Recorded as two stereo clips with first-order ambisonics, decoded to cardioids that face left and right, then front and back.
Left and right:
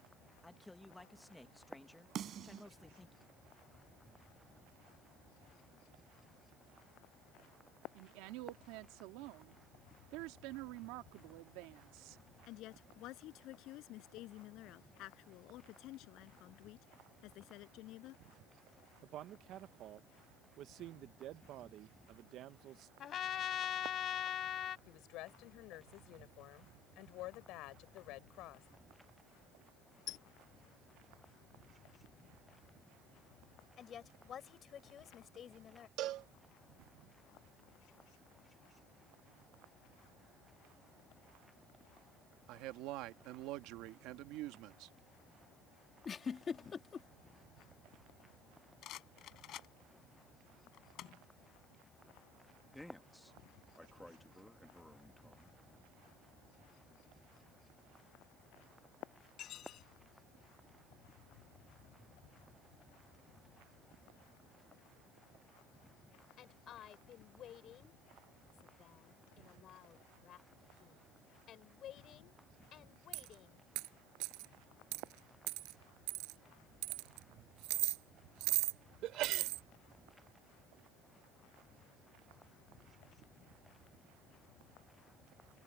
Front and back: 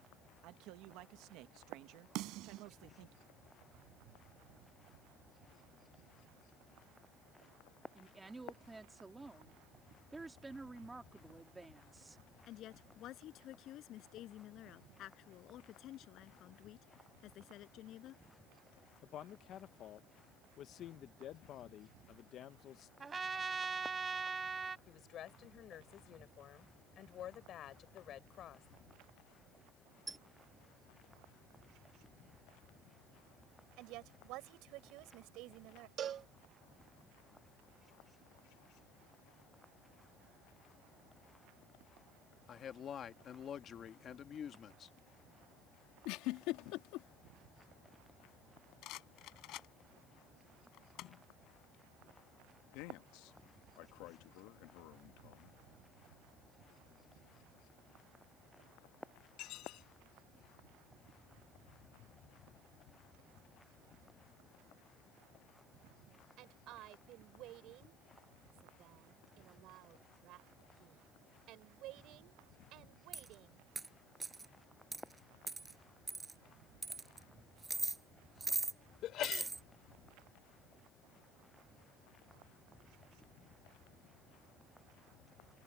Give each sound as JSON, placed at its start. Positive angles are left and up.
{"t": 0.4, "sound": "a man speaking", "azimuth_deg": 175}
{"t": 2.1, "sound": "a snare drum", "azimuth_deg": -145}
{"t": 8.0, "sound": "a woman speaking", "azimuth_deg": -100}
{"t": 12.5, "sound": "a woman speaking", "azimuth_deg": 50}
{"t": 19.0, "sound": "a man speaking", "azimuth_deg": -50}
{"t": 23.0, "sound": "a trumpet", "azimuth_deg": 120}
{"t": 24.9, "sound": "a woman speaking", "azimuth_deg": 55}
{"t": 30.1, "sound": "a squeak", "azimuth_deg": 100}
{"t": 33.8, "sound": "a woman speaking", "azimuth_deg": 150}
{"t": 36.0, "sound": "a cowbell", "azimuth_deg": -125}
{"t": 42.5, "sound": "a man speaking", "azimuth_deg": -60}
{"t": 46.0, "sound": "a giggle", "azimuth_deg": 20}
{"t": 48.8, "sound": "a rattle", "azimuth_deg": 40}
{"t": 52.7, "sound": "a man speaking", "azimuth_deg": 5}
{"t": 59.4, "sound": "dishes clattering", "azimuth_deg": 40}
{"t": 66.4, "sound": "a woman speaking", "azimuth_deg": 145}
{"t": 73.1, "sound": "a dropped coin", "azimuth_deg": -100}
{"t": 79.0, "sound": "a sneeze", "azimuth_deg": -50}